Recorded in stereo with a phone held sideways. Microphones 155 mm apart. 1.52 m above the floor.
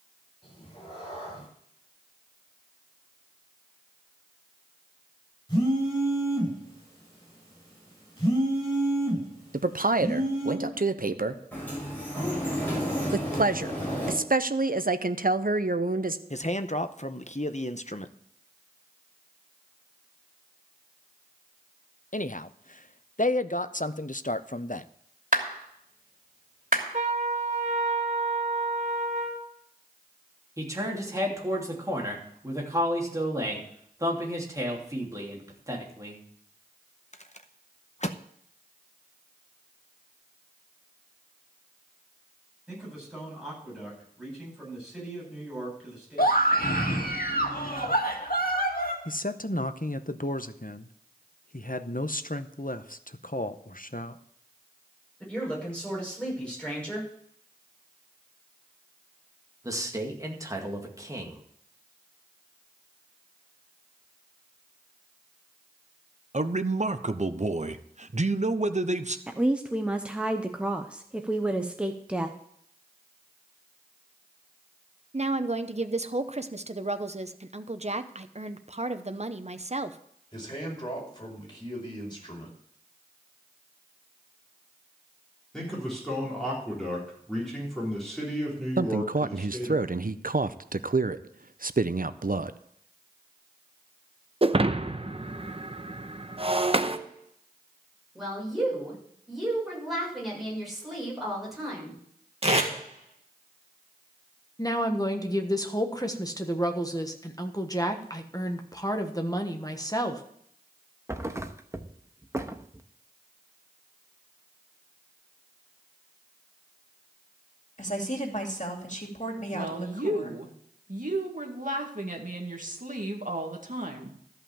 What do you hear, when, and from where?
0.4 s a cat meowing: 25° left (ahead or behind), 6 m
5.5 s a phone buzzing: 25° left (ahead or behind), 8.5 m
9.5 s a man speaking: 65° right (ahead or behind), 0.7 m
11.5 s a sliding door: 10° left (ahead or behind), 5 m
13.1 s a woman speaking: 65° right (ahead or behind), 0.7 m
16.3 s a man speaking: 50° left (ahead or behind), 0.7 m
22.1 s a man speaking: 55° left (ahead or behind), 0.6 m
25.3 s a clap: 65° right (ahead or behind), 3 m
26.9 s a trumpet: 50° right (ahead or behind), 3 m
30.6 s a man speaking: 20° right (ahead or behind), 3 m
37.1 s a rattle: 45° left (ahead or behind), 0.8 m
42.7 s a man speaking: centre (ahead or behind), 9.5 m
46.2 s a scream: 70° left (ahead or behind), 2 m
49.0 s a man speaking: 60° left (ahead or behind), 0.7 m
55.2 s a man speaking: 5° left (ahead or behind), 6 m
59.6 s a man speaking: 20° right (ahead or behind), 2 m
66.3 s a man speaking: 50° right (ahead or behind), 0.7 m
69.3 s a woman speaking: 5° right (ahead or behind), 0.8 m
75.1 s a woman speaking: 45° right (ahead or behind), 0.8 m
80.3 s a man speaking: 30° left (ahead or behind), 5 m
85.5 s a man speaking: 5° left (ahead or behind), 4 m
88.8 s a man speaking: 65° right (ahead or behind), 0.6 m
94.4 s breaking glass: 40° right (ahead or behind), 0.7 m
98.2 s a woman speaking: centre (ahead or behind), 6.5 m
102.4 s tape being pulled: 40° right (ahead or behind), 2 m
104.6 s a woman speaking: 25° left (ahead or behind), 1.3 m
111.1 s a thud: 20° right (ahead or behind), 0.8 m
117.8 s a woman speaking: 50° left (ahead or behind), 2.5 m
119.5 s a woman speaking: 55° right (ahead or behind), 2 m